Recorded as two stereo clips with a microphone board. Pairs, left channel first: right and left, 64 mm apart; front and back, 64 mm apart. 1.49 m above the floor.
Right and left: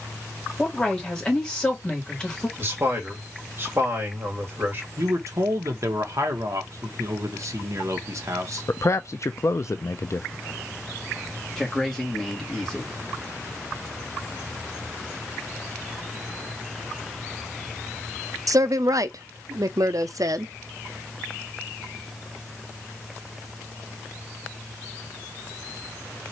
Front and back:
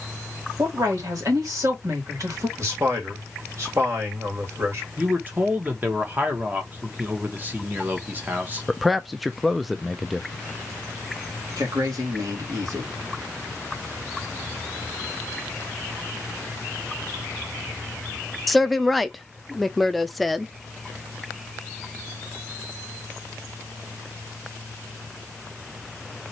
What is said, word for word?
What right has any silkmaker to... The spider, spying on the threshold. You were told that there were high rocks looking over the sea near Loki's house. But perhaps it's your clothes that make a difference. Check raising made easy. Serve him right, McMurdo said.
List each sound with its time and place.
0.6 s a woman speaking: 165° right, 3 m
2.6 s a man speaking: 140° left, 2.5 m
5.0 s a man speaking: 120° left, 1.5 m
8.7 s a man speaking: 95° right, 0.5 m
11.6 s a man speaking: 170° right, 2.5 m
18.5 s a woman speaking: 90° left, 0.6 m